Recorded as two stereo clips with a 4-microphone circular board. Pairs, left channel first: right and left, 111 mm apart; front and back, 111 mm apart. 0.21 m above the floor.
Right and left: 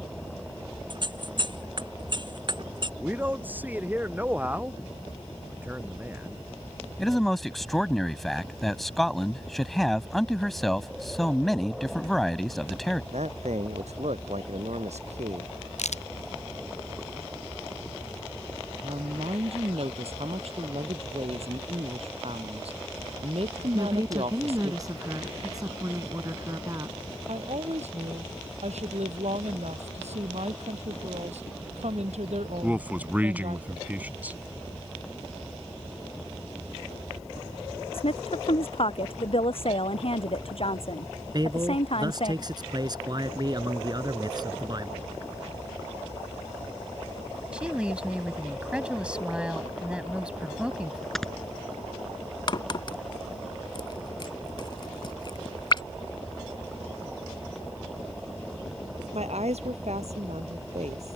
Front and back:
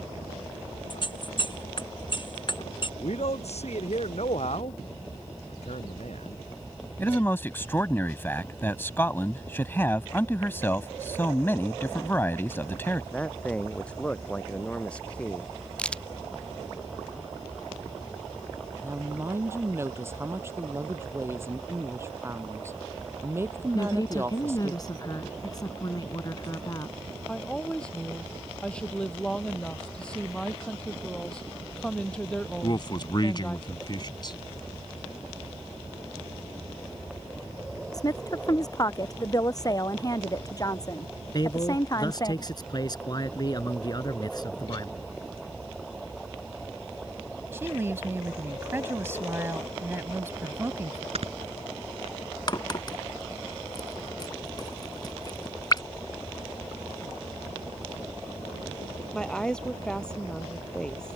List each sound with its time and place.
0.9 s scissors: 45° left
3.0 s a man speaking: 15° left
7.0 s a man speaking: 5° right
13.1 s a man speaking: 80° left
15.8 s a crack: 80° right
18.8 s a woman speaking: 115° left
23.7 s a woman speaking: 45° left
27.3 s a woman speaking: 80° left
32.6 s a man speaking: 20° left
37.9 s a woman speaking: 55° right
41.3 s a man speaking: 45° left
47.5 s a woman speaking: 155° left
51.1 s snoring: 175° right
52.5 s a crack: 50° right
59.1 s a woman speaking: 85° left